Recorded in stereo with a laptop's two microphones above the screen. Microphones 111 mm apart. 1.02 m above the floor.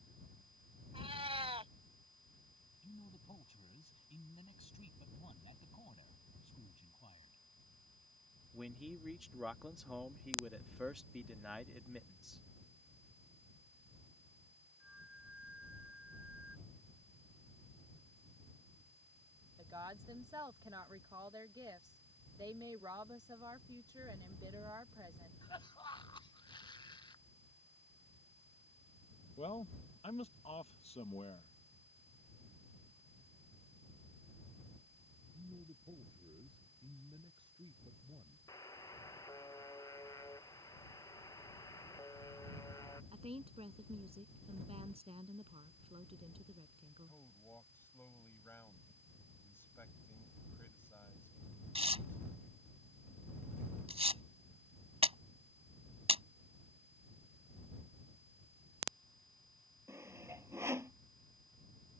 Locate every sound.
0.9 s a cat meowing: 60° right (ahead or behind)
2.8 s a man speaking: 65° left (ahead or behind)
8.5 s a man speaking: centre (ahead or behind)
14.8 s a flute: 10° right (ahead or behind)
19.6 s a woman speaking: 35° right (ahead or behind)
25.4 s a cough: 40° left (ahead or behind)
29.4 s a man speaking: 65° left (ahead or behind)
35.3 s a man speaking: 45° right (ahead or behind)
38.5 s a buzzer: 35° left (ahead or behind)
43.1 s a woman speaking: 65° right (ahead or behind)
47.1 s a man speaking: 20° left (ahead or behind)
51.8 s tearing paper: 60° right (ahead or behind)
59.9 s sawing: 25° right (ahead or behind)